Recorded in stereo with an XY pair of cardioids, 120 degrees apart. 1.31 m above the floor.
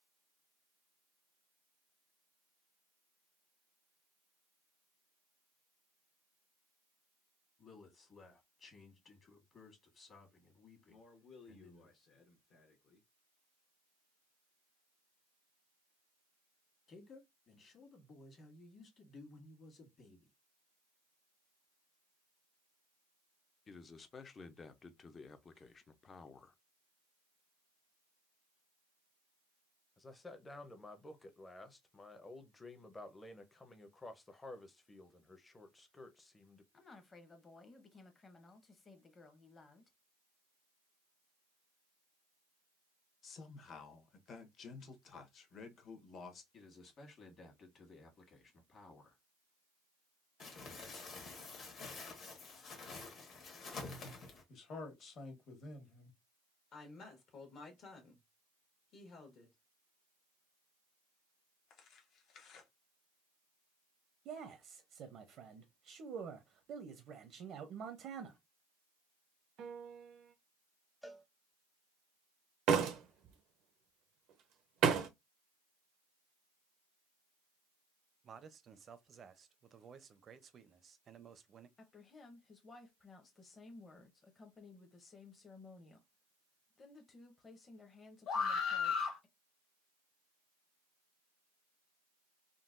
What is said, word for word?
Lilith's laugh changed into a burst of sobbing and weeping. Nor will you, I said emphatically. Take her and show the boys how you used to do when you was a baby. It is especially adapted to the application of power. As I sat down to my book at last, my old dream about Lena coming across the harvest field in her short skirts seemed... I'm not afraid of a boy who became a criminal to save the girl he loved. Somehow, at that gentle touch, Redcoat lost... It is especially adapted to the application of power. His heart sank within him. I must hold my tongue. He held it. Yes, said my friend. Sure, Billy is ranching out in Montana. Modest and self-possessed, with a voice of great sweetness, and a most winning... After him, his wife pronounced the same words, accompanied with the same ceremonial. Then the two, placing their hands upon their hearts...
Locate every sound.
7.6 s a man speaking: 45° left, 1.4 m
10.9 s a man speaking: 65° left, 1.1 m
16.9 s a man speaking: 45° left, 1.4 m
23.7 s a man speaking: 35° left, 0.6 m
30.0 s a man speaking: 20° left, 0.7 m
36.7 s a woman speaking: 30° left, 0.9 m
43.2 s a man speaking: 50° left, 1.0 m
46.5 s a man speaking: 45° left, 1.4 m
50.4 s crumpling: 50° left, 1.1 m
54.5 s a man speaking: 55° left, 1.4 m
56.7 s a woman speaking: 60° left, 1.2 m
61.7 s tearing paper: 65° left, 0.8 m
64.2 s a man speaking: 65° right, 0.7 m
69.6 s a piano: 60° right, 0.7 m
71.0 s a cowbell: 5° left, 0.7 m
72.7 s a door slam: 65° right, 0.6 m
78.2 s a man speaking: 40° right, 0.6 m
81.8 s a woman speaking: 30° left, 0.9 m
88.3 s a scream: 70° left, 1.1 m